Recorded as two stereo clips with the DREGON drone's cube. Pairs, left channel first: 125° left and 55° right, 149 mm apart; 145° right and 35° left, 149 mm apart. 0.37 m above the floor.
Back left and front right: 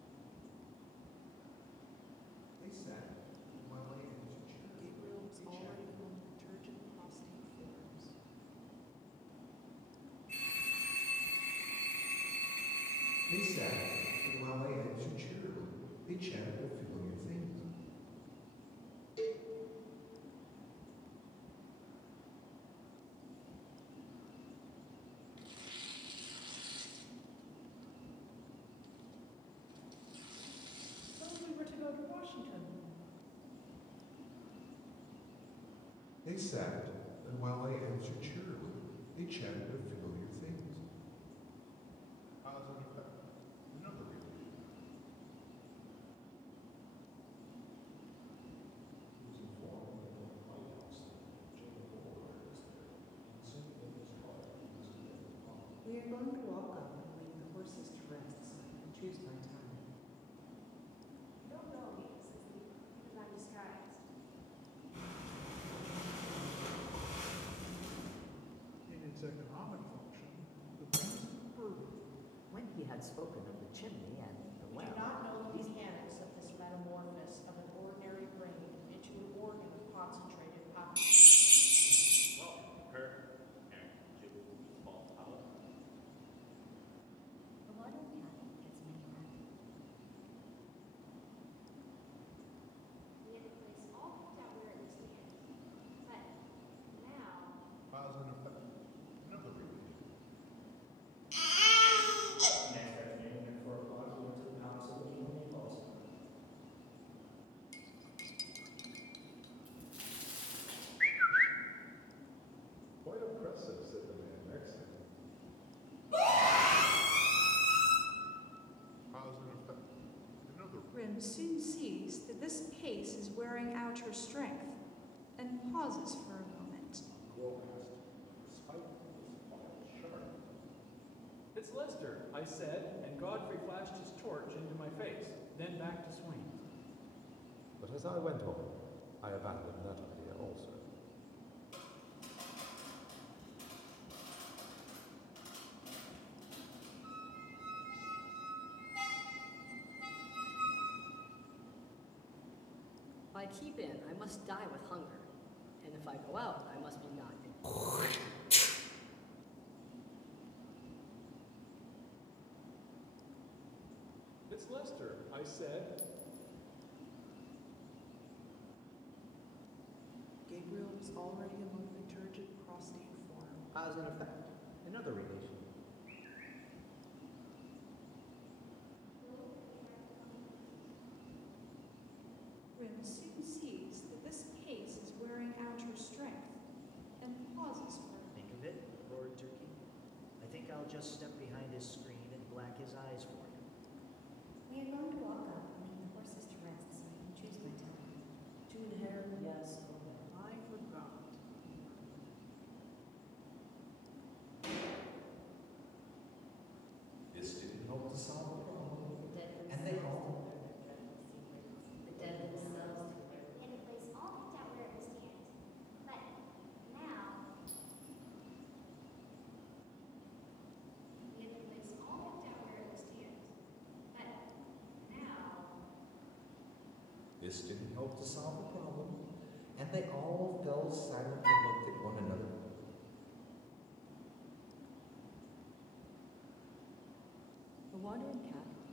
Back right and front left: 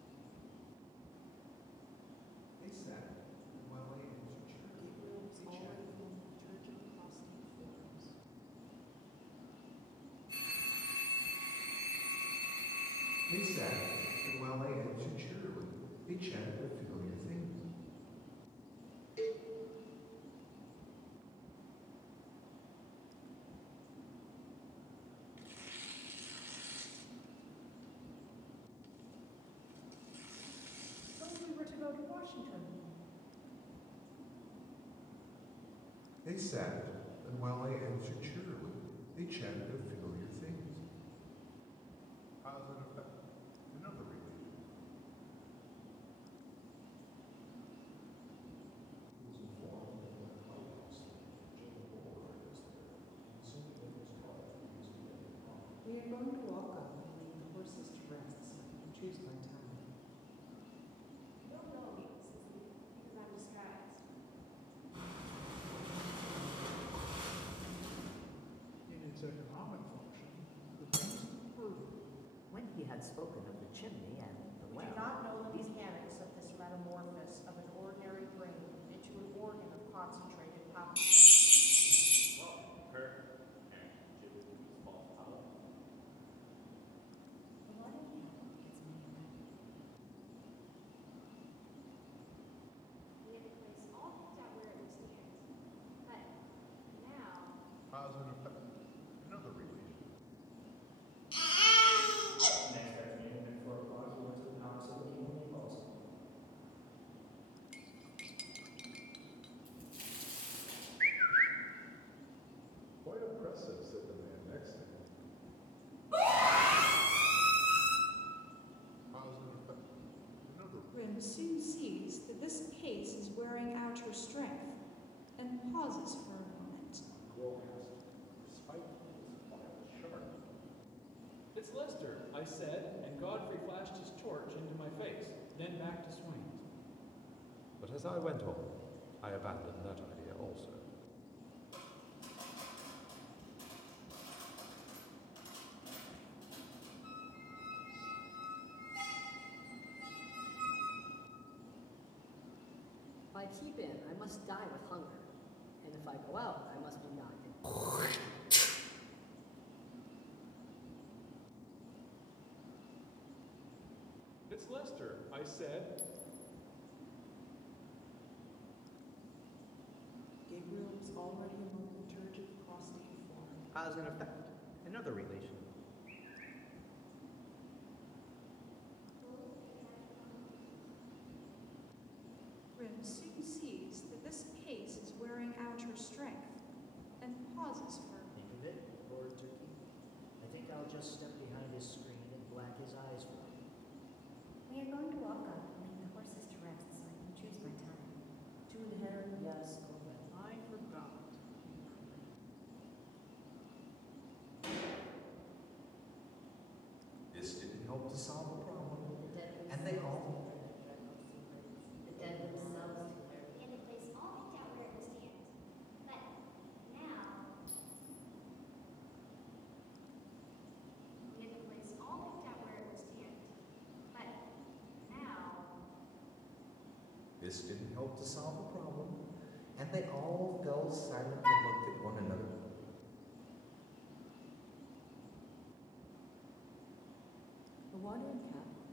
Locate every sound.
2.6 s a man speaking: 170° left, 3 m
4.8 s a woman speaking: 35° left, 1.4 m
10.3 s a phone ringing: 25° right, 2.5 m
13.3 s a man speaking: 115° left, 4 m
19.2 s a cowbell: 175° left, 2 m
25.4 s tearing paper: 30° right, 0.8 m
31.1 s a woman speaking: 95° left, 1.8 m
36.2 s a man speaking: 105° left, 1.8 m
42.4 s a man speaking: 145° left, 1.9 m
49.2 s a man speaking: 85° left, 4 m
55.9 s a woman speaking: 175° left, 1.2 m
61.4 s a woman speaking: 55° left, 3 m
64.9 s breathing: 90° left, 2.5 m
68.9 s a man speaking: 110° right, 0.9 m
70.9 s breaking glass: 15° right, 0.9 m
72.5 s a man speaking: 165° left, 1.0 m
74.7 s a woman speaking: 105° left, 1.8 m
81.0 s a drill: 105° right, 1.2 m
82.4 s a man speaking: 15° left, 1.2 m
87.7 s a woman speaking: 140° right, 1.7 m
93.2 s a woman speaking: 15° right, 1.0 m
97.9 s a man speaking: 65° right, 1.4 m
101.3 s a baby crying: 160° left, 1.2 m
102.6 s a man speaking: 90° left, 4 m
107.7 s cutlery clinking: 110° left, 0.6 m
109.7 s a crack: 25° left, 3.5 m
111.0 s a bird: 40° left, 0.6 m
113.0 s a man speaking: 5° left, 1.4 m
116.1 s a scream: 110° left, 5 m
119.1 s a man speaking: 30° left, 0.9 m
120.9 s a woman speaking: 150° right, 1.0 m
127.1 s a man speaking: 95° right, 2 m
131.6 s a man speaking: 170° right, 1.5 m
137.8 s a man speaking: 60° right, 0.8 m
141.7 s a dropped coin: 155° left, 4.5 m
147.0 s a squeak: 25° left, 2.5 m
153.3 s a man speaking: 140° right, 0.8 m
157.6 s throat clearing: 160° left, 0.7 m
164.5 s a man speaking: 40° right, 1.0 m
166.0 s a clink: 70° right, 0.6 m
170.5 s a woman speaking: 140° right, 1.1 m
173.7 s a man speaking: 60° right, 0.9 m
176.1 s a bird: 15° left, 4 m
179.2 s a woman speaking: 115° left, 4 m
182.8 s a woman speaking: 60° right, 1.3 m
188.3 s a man speaking: 150° right, 1.2 m
194.7 s a woman speaking: 70° right, 2 m
198.7 s a woman speaking: 95° left, 2 m
200.3 s a woman speaking: 40° right, 0.8 m
204.6 s a gunshot: 165° left, 4.5 m
207.3 s a man speaking: 55° right, 3.5 m
209.2 s a woman speaking: 85° left, 1.3 m
212.1 s a woman speaking: 135° left, 4.5 m
213.5 s a woman speaking: 10° left, 3 m
217.7 s a clink: 105° left, 4 m
221.3 s a woman speaking: 70° right, 3.5 m
227.4 s a man speaking: 25° right, 1.6 m
231.4 s a flute: 135° left, 0.9 m
237.9 s a woman speaking: 130° right, 0.9 m